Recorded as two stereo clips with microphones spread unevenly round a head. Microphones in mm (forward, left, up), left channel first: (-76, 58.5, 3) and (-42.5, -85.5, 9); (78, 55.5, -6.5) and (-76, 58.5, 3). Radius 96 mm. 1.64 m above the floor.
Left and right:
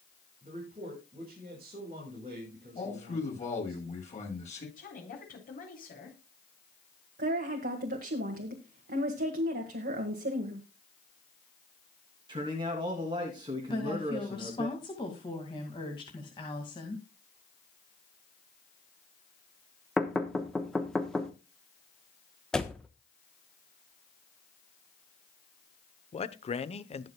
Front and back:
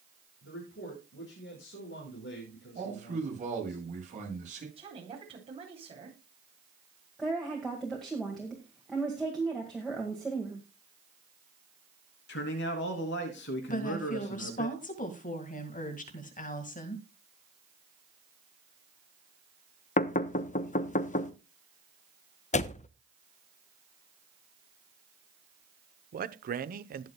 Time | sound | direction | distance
0.4 | a man speaking | 15° right | 5.5 m
2.8 | a man speaking | 140° left | 8.5 m
4.8 | a woman speaking | 130° left | 8 m
7.2 | a woman speaking | 90° right | 1.8 m
12.3 | a man speaking | 10° right | 3 m
13.7 | a woman speaking | 35° left | 2 m
20.0 | knocking | 15° left | 0.9 m
22.5 | a door slam | 15° left | 0.8 m
26.1 | a man speaking | 150° left | 0.9 m